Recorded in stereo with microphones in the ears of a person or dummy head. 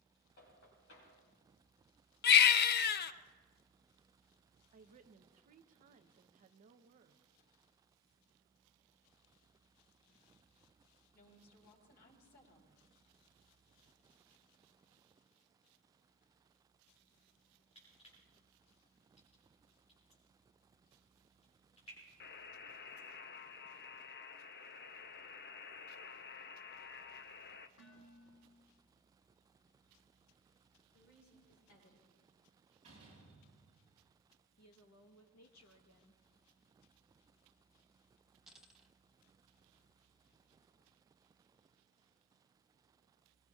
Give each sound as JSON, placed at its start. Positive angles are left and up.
{"t": 0.4, "sound": "knocking", "side_deg": 55, "distance_m": 5.0}
{"t": 2.2, "sound": "a baby crying", "side_deg": 55, "distance_m": 0.5}
{"t": 4.7, "sound": "a woman speaking", "side_deg": -45, "distance_m": 0.8}
{"t": 11.1, "sound": "a woman speaking", "side_deg": 55, "distance_m": 3.5}
{"t": 17.8, "sound": "crushing", "side_deg": 35, "distance_m": 5.0}
{"t": 22.2, "sound": "a buzzer", "side_deg": 45, "distance_m": 0.6}
{"t": 27.8, "sound": "dishes clattering", "side_deg": 70, "distance_m": 5.5}
{"t": 30.9, "sound": "a woman speaking", "side_deg": 75, "distance_m": 4.5}
{"t": 32.8, "sound": "a door slam", "side_deg": -35, "distance_m": 5.0}
{"t": 34.6, "sound": "a woman speaking", "side_deg": 75, "distance_m": 1.1}
{"t": 38.5, "sound": "a dropped coin", "side_deg": 0, "distance_m": 0.9}